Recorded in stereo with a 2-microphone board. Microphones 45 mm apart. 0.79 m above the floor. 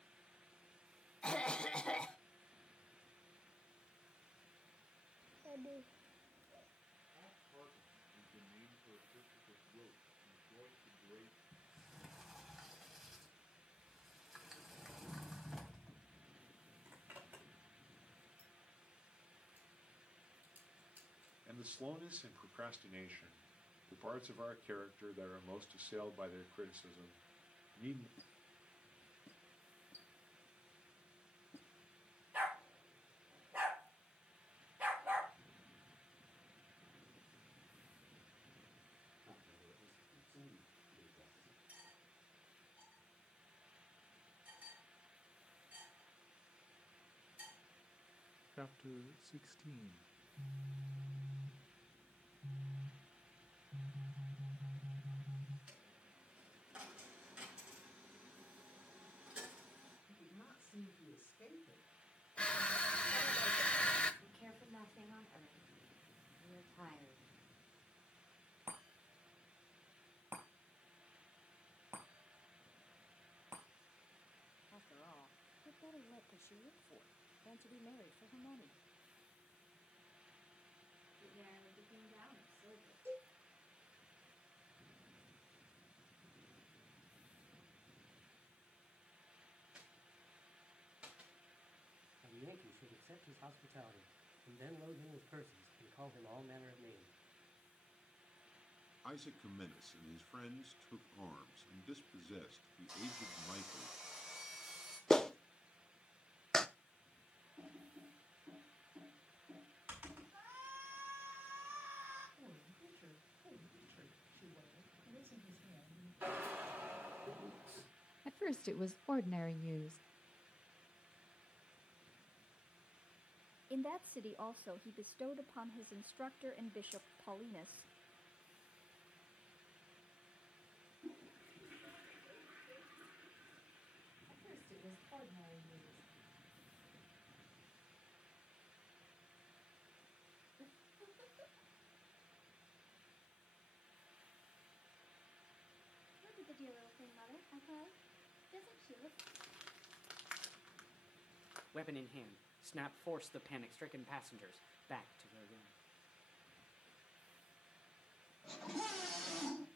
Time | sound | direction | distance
1.2 | a cough | 20° left (ahead or behind) | 0.6 m
5.2 | a child speaking | 70° right (ahead or behind) | 1.1 m
7.1 | a man speaking | 65° right (ahead or behind) | 10 m
11.5 | a sliding door | 5° right (ahead or behind) | 2.5 m
16.9 | a zipper | 40° right (ahead or behind) | 6 m
21.5 | a man speaking | 30° right (ahead or behind) | 1.7 m
28.2 | a squeak | 55° left (ahead or behind) | 1.9 m
32.3 | a dog barking | 30° right (ahead or behind) | 8 m
39.2 | a man speaking | 45° right (ahead or behind) | 8.5 m
41.7 | cutlery clinking | 35° right (ahead or behind) | 7.5 m
48.6 | a man speaking | 5° right (ahead or behind) | 0.6 m
50.1 | a phone buzzing | 65° right (ahead or behind) | 5.5 m
55.7 | a dropped coin | 25° right (ahead or behind) | 5.5 m
60.1 | a woman speaking | 45° left (ahead or behind) | 4.5 m
62.4 | crushing | 25° left (ahead or behind) | 1.3 m
64.2 | a woman speaking | centre (ahead or behind) | 3 m
68.7 | a chime | 75° right (ahead or behind) | 4.5 m
74.7 | a woman speaking | 70° left (ahead or behind) | 1.3 m
81.2 | a woman speaking | 40° right (ahead or behind) | 8.5 m
83.0 | a cowbell | 65° right (ahead or behind) | 8.5 m
89.7 | footsteps | 20° right (ahead or behind) | 7 m
92.2 | a man speaking | 70° right (ahead or behind) | 2.0 m
99.0 | a man speaking | 10° left (ahead or behind) | 1.5 m
102.9 | sawing | 10° right (ahead or behind) | 2.5 m
105.1 | a clap | 10° left (ahead or behind) | 0.7 m
107.6 | typing on a keyboard | 40° right (ahead or behind) | 9 m
110.3 | a shout | 55° right (ahead or behind) | 9.5 m
112.4 | a woman speaking | 50° right (ahead or behind) | 4 m
116.2 | a drill | 40° right (ahead or behind) | 8.5 m
118.2 | a woman speaking | 20° left (ahead or behind) | 0.5 m
123.7 | a woman speaking | 35° right (ahead or behind) | 0.6 m
126.9 | a pop | 10° right (ahead or behind) | 3 m
131.0 | a toilet flushing | 30° right (ahead or behind) | 7 m
134.3 | a woman speaking | 55° right (ahead or behind) | 4.5 m
140.6 | a giggle | 50° right (ahead or behind) | 3 m
146.2 | a woman speaking | 25° left (ahead or behind) | 2 m
149.2 | crumpling | 20° right (ahead or behind) | 2 m
151.7 | a man speaking | 5° right (ahead or behind) | 1.0 m
158.4 | a scream | centre (ahead or behind) | 5.5 m